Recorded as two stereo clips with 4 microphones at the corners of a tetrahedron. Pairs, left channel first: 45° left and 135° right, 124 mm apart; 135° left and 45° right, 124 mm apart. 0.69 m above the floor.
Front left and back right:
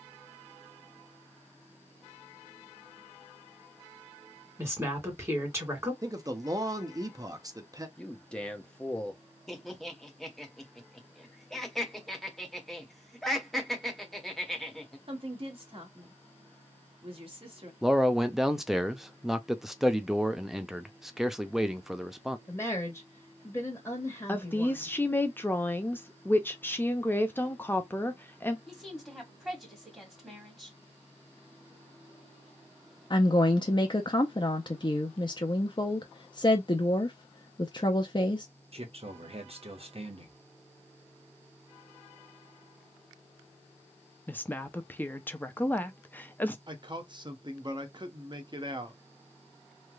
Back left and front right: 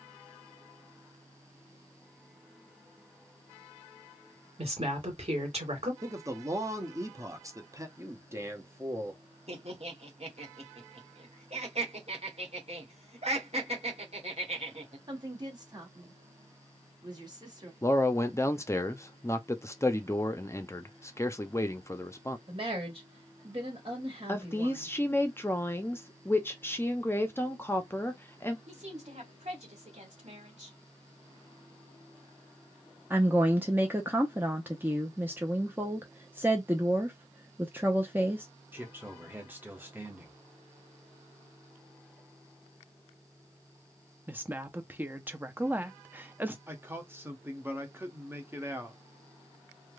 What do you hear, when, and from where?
4.6 s a woman speaking: 70° right, 2 m
6.0 s a man speaking: 90° right, 0.7 m
8.0 s a man speaking: 25° right, 0.8 m
9.5 s laughter: 45° right, 1.3 m
15.1 s a woman speaking: 95° right, 1.8 m
17.8 s a man speaking: 140° left, 0.5 m
22.5 s a woman speaking: 20° right, 1.5 m
24.3 s a woman speaking: 95° left, 0.7 m
28.7 s a woman speaking: 50° right, 1.5 m
33.1 s a woman speaking: 20° left, 0.6 m
38.7 s a man speaking: 115° right, 1.1 m
44.3 s a woman speaking: 5° right, 0.5 m
46.7 s a man speaking: 105° right, 0.8 m